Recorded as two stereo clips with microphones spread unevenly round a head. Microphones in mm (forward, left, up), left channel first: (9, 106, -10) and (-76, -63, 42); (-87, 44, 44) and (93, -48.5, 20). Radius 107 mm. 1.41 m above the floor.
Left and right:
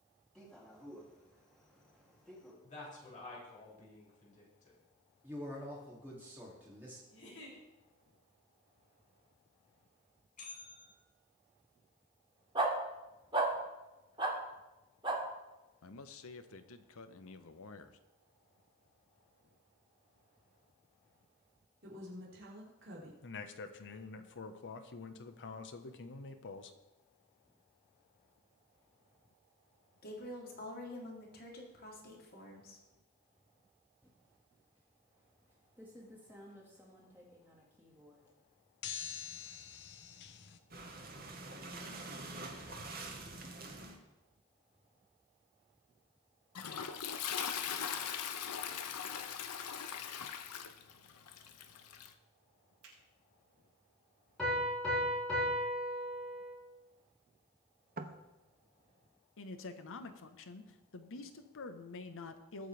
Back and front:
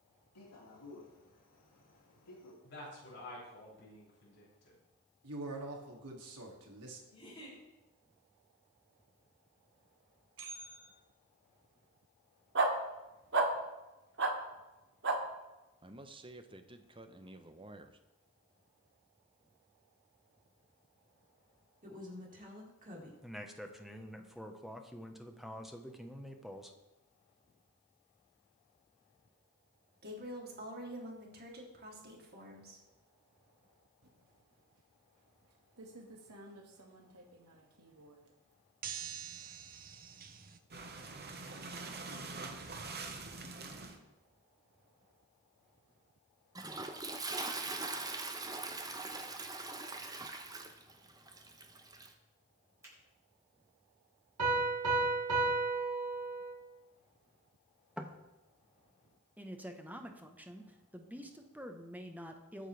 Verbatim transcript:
That's what I call being vindictive. You are an awful good sort to listen. I must say if they did cut any of the wires. It was a metallic cubby. The next afternoon, at four o'clock, he went to the palace of the King of Naples. Gabriel was already among the turgid prostate forms. This is the sound of someone typing on a keyboard. In its economic function, the beast of burden may not ill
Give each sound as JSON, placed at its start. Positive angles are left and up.
{"t": 0.3, "sound": "a man speaking", "azimuth_deg": 150, "distance_m": 3.0}
{"t": 2.6, "sound": "a man speaking", "azimuth_deg": 115, "distance_m": 8.0}
{"t": 5.2, "sound": "a man speaking", "azimuth_deg": -35, "distance_m": 3.0}
{"t": 7.1, "sound": "a giggle", "azimuth_deg": 85, "distance_m": 7.5}
{"t": 10.4, "sound": "a bell", "azimuth_deg": 0, "distance_m": 2.5}
{"t": 12.6, "sound": "a dog barking", "azimuth_deg": -60, "distance_m": 1.6}
{"t": 15.8, "sound": "a man speaking", "azimuth_deg": 40, "distance_m": 1.0}
{"t": 21.8, "sound": "a woman speaking", "azimuth_deg": -80, "distance_m": 4.5}
{"t": 23.2, "sound": "a man speaking", "azimuth_deg": 60, "distance_m": 1.4}
{"t": 30.0, "sound": "a woman speaking", "azimuth_deg": 15, "distance_m": 3.5}
{"t": 34.0, "sound": "typing on a keyboard", "azimuth_deg": -35, "distance_m": 2.0}
{"t": 38.8, "sound": "a chime", "azimuth_deg": 25, "distance_m": 0.8}
{"t": 40.7, "sound": "breathing", "azimuth_deg": -65, "distance_m": 1.5}
{"t": 46.5, "sound": "a toilet flushing", "azimuth_deg": 50, "distance_m": 1.0}
{"t": 52.8, "sound": "a finger snap", "azimuth_deg": -105, "distance_m": 6.5}
{"t": 54.4, "sound": "a piano", "azimuth_deg": -30, "distance_m": 5.5}
{"t": 58.0, "sound": "knocking", "azimuth_deg": -115, "distance_m": 0.9}
{"t": 59.4, "sound": "a man speaking", "azimuth_deg": 55, "distance_m": 1.4}